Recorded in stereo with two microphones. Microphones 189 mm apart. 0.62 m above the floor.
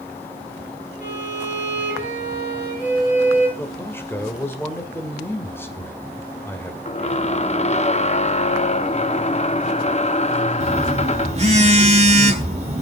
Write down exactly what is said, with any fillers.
Petrushka was one of the meanest men I had.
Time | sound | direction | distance
1.0 | a violin | 45° left (ahead or behind) | 6 m
3.6 | a man speaking | 15° left (ahead or behind) | 2 m
6.8 | a squeak | 40° left (ahead or behind) | 0.6 m
10.6 | a phone buzzing | 35° right (ahead or behind) | 1.4 m